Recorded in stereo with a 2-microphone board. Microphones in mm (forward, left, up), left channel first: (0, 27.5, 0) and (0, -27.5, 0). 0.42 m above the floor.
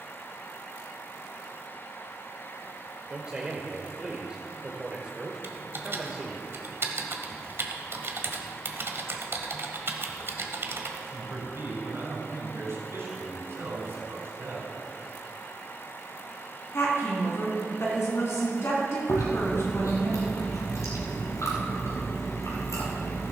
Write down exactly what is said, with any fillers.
Don't say anything, please, report expert. Come and see you. Number B, I don't think there's officially details about that. Pat came over, but his most seductive curves were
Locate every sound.
3.1 s a man speaking: 20° right (ahead or behind), 1.4 m
5.4 s typing on a keyboard: 50° right (ahead or behind), 1.4 m
11.0 s a man speaking: 55° right (ahead or behind), 4.5 m
16.7 s a woman speaking: 65° left (ahead or behind), 4.5 m
19.1 s chewing: 75° left (ahead or behind), 3.5 m